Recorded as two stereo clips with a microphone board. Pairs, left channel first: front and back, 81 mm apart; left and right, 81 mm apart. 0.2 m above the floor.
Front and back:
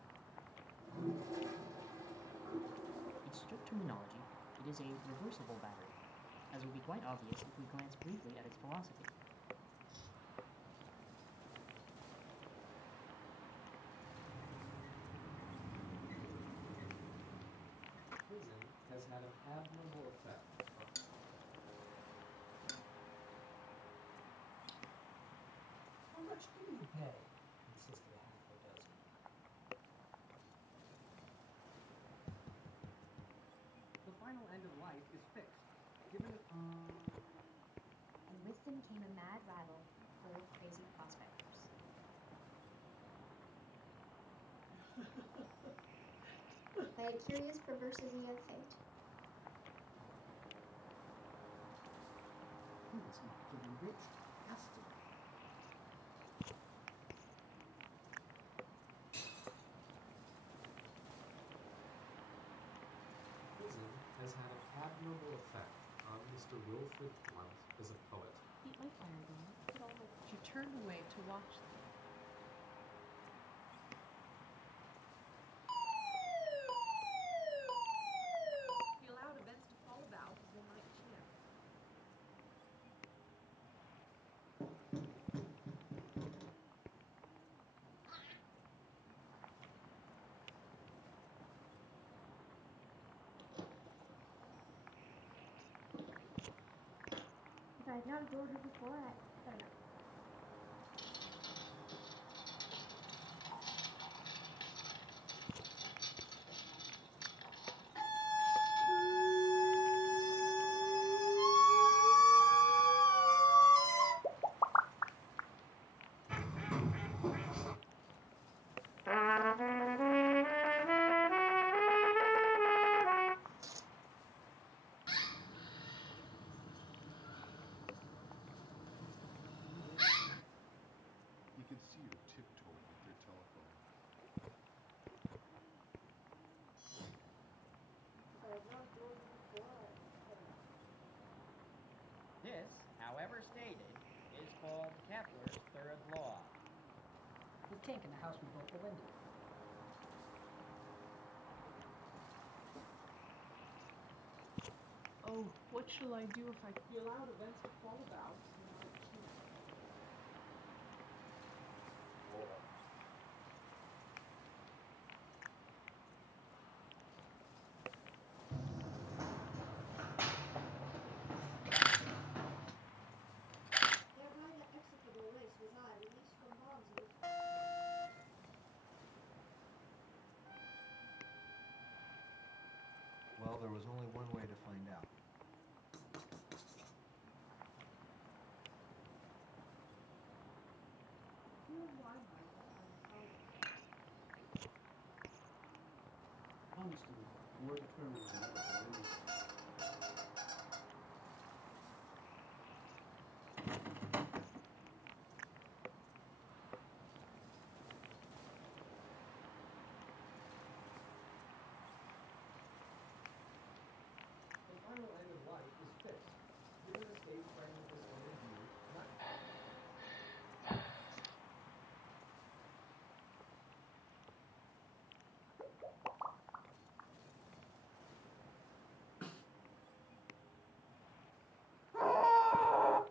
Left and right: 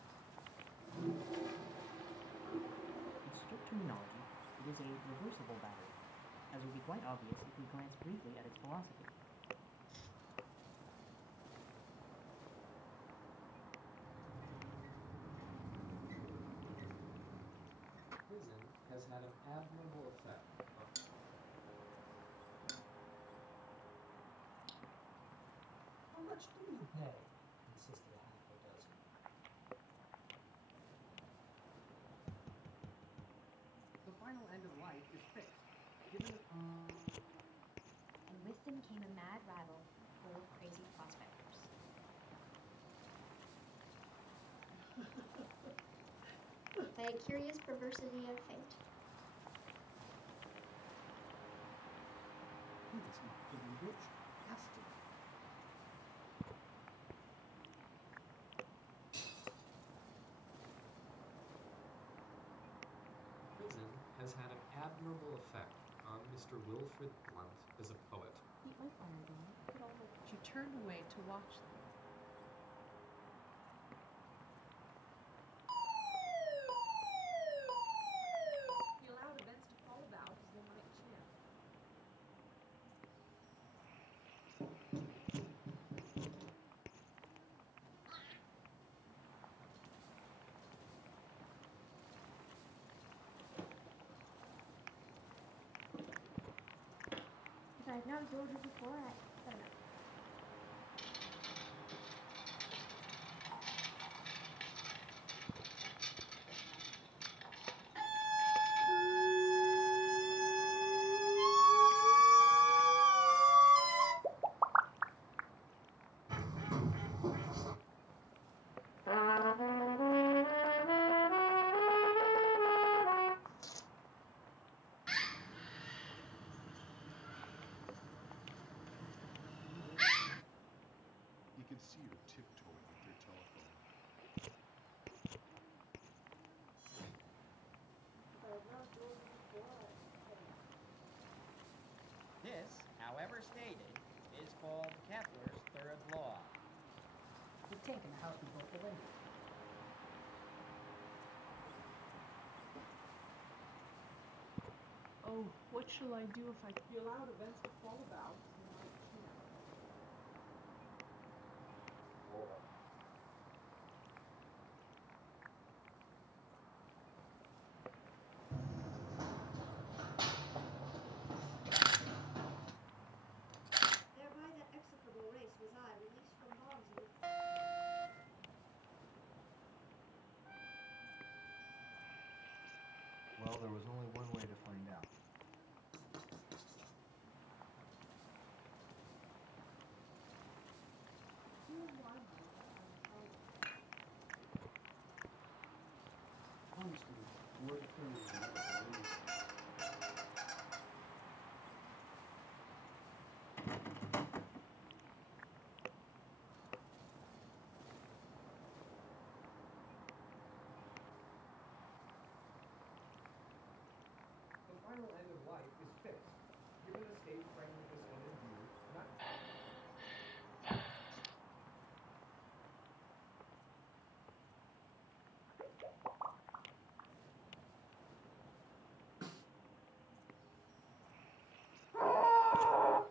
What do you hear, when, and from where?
0.8 s a toilet flushing: 130° right, 2 m
3.2 s a man speaking: 70° left, 1.2 m
9.9 s chopping: 175° left, 2.5 m
14.0 s a sliding door: 50° right, 0.8 m
18.3 s a man speaking: 120° right, 5 m
20.9 s a bell: 50° right, 1.8 m
26.1 s a man speaking: 115° right, 7 m
32.3 s tapping: 5° left, 0.9 m
34.0 s a man speaking: 35° left, 1.3 m
36.5 s a piano: 95° right, 6.5 m
38.3 s a woman speaking: 155° right, 1.6 m
44.7 s a giggle: 120° right, 6 m
47.0 s a woman speaking: 165° left, 1.9 m
52.9 s a woman speaking: 135° right, 3.5 m
59.1 s breaking glass: 55° right, 3 m
63.6 s a man speaking: straight behind, 2.0 m
68.6 s a woman speaking: 80° right, 1.3 m
70.3 s a woman speaking: 140° left, 1.0 m
75.7 s a fire alarm: 80° right, 3.5 m
79.0 s a woman speaking: 75° right, 2.5 m
84.6 s knocking: 80° right, 3 m
88.1 s laughter: 110° right, 6.5 m
93.4 s a drawer: 160° right, 2 m
97.8 s a woman speaking: 160° left, 1.4 m
101.0 s dripping: 10° left, 1.3 m
108.0 s a scream: 40° right, 2.5 m
114.2 s a pop: 25° right, 0.5 m
116.3 s a bird: 100° right, 0.7 m
119.1 s a trumpet: 80° left, 0.6 m
123.5 s footsteps: 135° left, 0.6 m
125.1 s a bird: 10° left, 0.5 m
131.6 s a man speaking: 165° left, 1.3 m
136.8 s a thud: 160° right, 3.5 m
138.3 s a woman speaking: 105° right, 7 m
142.4 s a man speaking: 25° left, 1.0 m
147.7 s a man speaking: 110° right, 1.9 m
151.5 s a thud: 100° right, 5 m
155.2 s a woman speaking: 125° right, 1.1 m
156.9 s a woman speaking: 145° right, 4.5 m
162.2 s a man speaking: 110° right, 6.5 m
168.5 s running footsteps: 155° right, 0.5 m; by 172.7 s 105° right, 3 m
171.7 s a camera shutter: 70° right, 0.6 m
174.2 s a woman speaking: 170° right, 4 m
177.2 s an alarm: 20° right, 1.0 m
180.4 s a trumpet: 165° right, 0.8 m
183.4 s a man speaking: 100° right, 1.3 m
185.9 s writing: 90° right, 3 m
191.4 s a woman speaking: 65° right, 3.5 m
193.6 s dishes clattering: 35° left, 1.2 m
196.8 s a man speaking: 115° right, 5.5 m
198.2 s a squeak: 175° right, 1.1 m
203.6 s a rattle: 130° left, 0.7 m
214.7 s a man speaking: 165° right, 4 m
219.2 s breathing: 15° left, 1.6 m
225.6 s a pop: 100° right, 1.4 m
229.2 s a snare drum: 70° right, 3 m
231.9 s a scream: 70° left, 1.5 m